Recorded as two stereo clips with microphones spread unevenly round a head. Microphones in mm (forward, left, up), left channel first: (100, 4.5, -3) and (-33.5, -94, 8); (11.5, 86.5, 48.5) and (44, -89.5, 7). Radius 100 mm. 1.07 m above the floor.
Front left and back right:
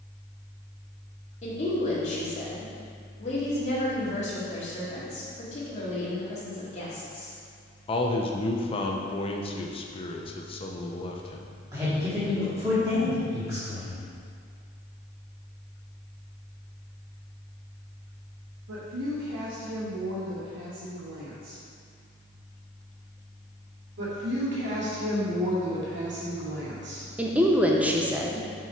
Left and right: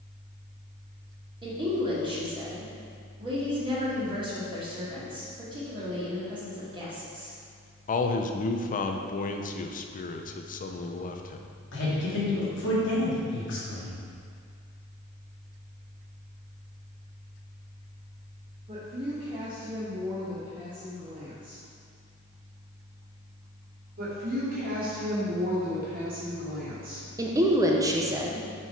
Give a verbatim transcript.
In England, she said, ladies never converse with their servants, particularly in the presence of guests. All his new-found buoyancy of spirits had suddenly left him. "I had given you up for dead!" he exclaimed. But few cast him more than a passing glance. But few cast him more than a passing glance. In England, she said,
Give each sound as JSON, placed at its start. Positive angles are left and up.
{"t": 1.4, "sound": "a woman speaking", "azimuth_deg": -15, "distance_m": 1.8}
{"t": 7.9, "sound": "a man speaking", "azimuth_deg": 65, "distance_m": 0.6}
{"t": 11.7, "sound": "a man speaking", "azimuth_deg": 140, "distance_m": 1.9}
{"t": 18.7, "sound": "a woman speaking", "azimuth_deg": -145, "distance_m": 1.0}
{"t": 24.0, "sound": "a woman speaking", "azimuth_deg": -125, "distance_m": 2.5}
{"t": 27.2, "sound": "a woman speaking", "azimuth_deg": -60, "distance_m": 0.7}